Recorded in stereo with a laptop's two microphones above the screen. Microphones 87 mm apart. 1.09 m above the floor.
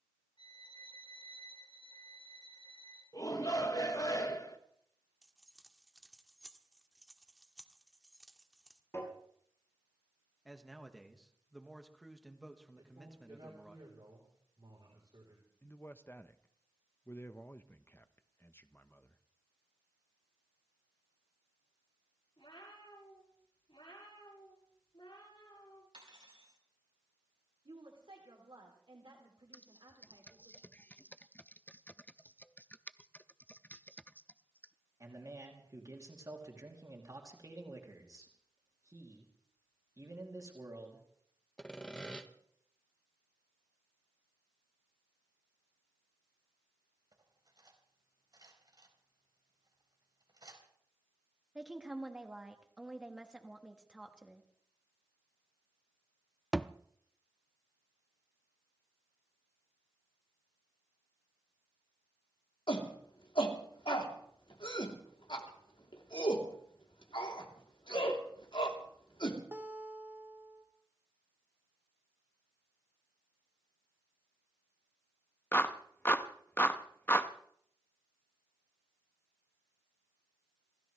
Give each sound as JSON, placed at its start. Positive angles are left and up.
{"t": 0.4, "sound": "a violin", "side_deg": 75, "distance_m": 9.5}
{"t": 3.1, "sound": "a shout", "side_deg": 45, "distance_m": 1.4}
{"t": 5.2, "sound": "keys jangling", "side_deg": 0, "distance_m": 1.6}
{"t": 8.9, "sound": "tapping", "side_deg": 35, "distance_m": 8.0}
{"t": 10.4, "sound": "a man speaking", "side_deg": 0, "distance_m": 1.3}
{"t": 12.8, "sound": "a man speaking", "side_deg": -70, "distance_m": 4.0}
{"t": 15.6, "sound": "a man speaking", "side_deg": 25, "distance_m": 0.9}
{"t": 22.4, "sound": "a cat meowing", "side_deg": 75, "distance_m": 9.5}
{"t": 25.9, "sound": "cutlery clinking", "side_deg": -85, "distance_m": 4.5}
{"t": 27.6, "sound": "a woman speaking", "side_deg": -80, "distance_m": 3.0}
{"t": 29.5, "sound": "typing on a keyboard", "side_deg": 15, "distance_m": 0.6}
{"t": 35.0, "sound": "a man speaking", "side_deg": -40, "distance_m": 2.5}
{"t": 41.6, "sound": "sawing", "side_deg": 10, "distance_m": 1.1}
{"t": 47.1, "sound": "cutlery clinking", "side_deg": -55, "distance_m": 3.5}
{"t": 51.5, "sound": "a woman speaking", "side_deg": -10, "distance_m": 1.4}
{"t": 56.5, "sound": "a thud", "side_deg": 5, "distance_m": 0.6}
{"t": 62.7, "sound": "a shout", "side_deg": 80, "distance_m": 3.0}
{"t": 69.5, "sound": "a guitar", "side_deg": -25, "distance_m": 2.5}
{"t": 75.5, "sound": "a clap", "side_deg": 25, "distance_m": 0.7}